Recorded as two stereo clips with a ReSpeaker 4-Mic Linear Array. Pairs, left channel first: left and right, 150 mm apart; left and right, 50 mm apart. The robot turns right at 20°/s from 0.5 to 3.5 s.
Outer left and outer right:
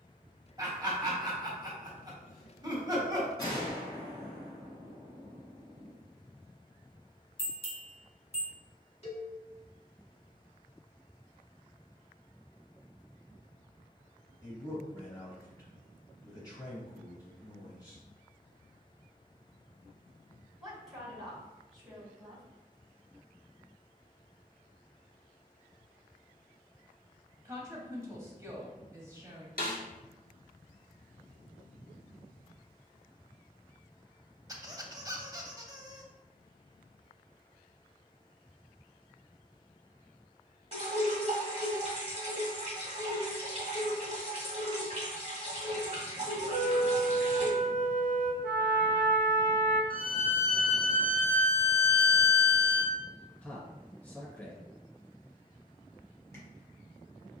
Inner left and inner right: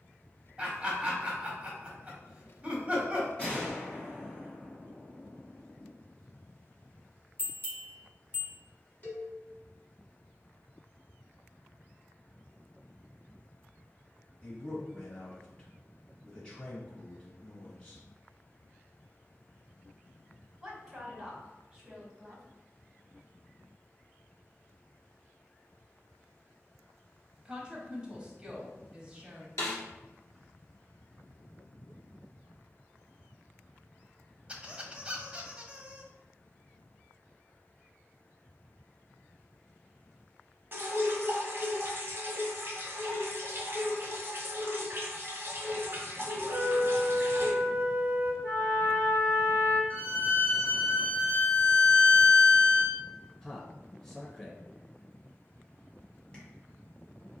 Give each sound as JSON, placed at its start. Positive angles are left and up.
{"t": 0.6, "sound": "laughter", "side_deg": -25, "distance_m": 1.2}
{"t": 3.4, "sound": "a gunshot", "side_deg": 25, "distance_m": 1.8}
{"t": 7.4, "sound": "a bell", "side_deg": 40, "distance_m": 1.4}
{"t": 9.0, "sound": "a cowbell", "side_deg": 40, "distance_m": 0.9}
{"t": 14.4, "sound": "a man speaking", "side_deg": 25, "distance_m": 1.0}
{"t": 20.6, "sound": "a woman speaking", "side_deg": 0, "distance_m": 1.9}
{"t": 27.4, "sound": "a woman speaking", "side_deg": -20, "distance_m": 0.9}
{"t": 29.6, "sound": "a snare drum", "side_deg": 80, "distance_m": 1.3}
{"t": 34.5, "sound": "a squeak", "side_deg": -25, "distance_m": 0.6}
{"t": 40.7, "sound": "dripping", "side_deg": -45, "distance_m": 1.2}
{"t": 46.5, "sound": "a flute", "side_deg": -50, "distance_m": 0.6}
{"t": 48.4, "sound": "a trumpet", "side_deg": 70, "distance_m": 1.2}
{"t": 49.9, "sound": "a violin", "side_deg": 35, "distance_m": 0.8}
{"t": 53.4, "sound": "a man speaking", "side_deg": 10, "distance_m": 1.2}
{"t": 56.3, "sound": "tapping", "side_deg": 20, "distance_m": 1.5}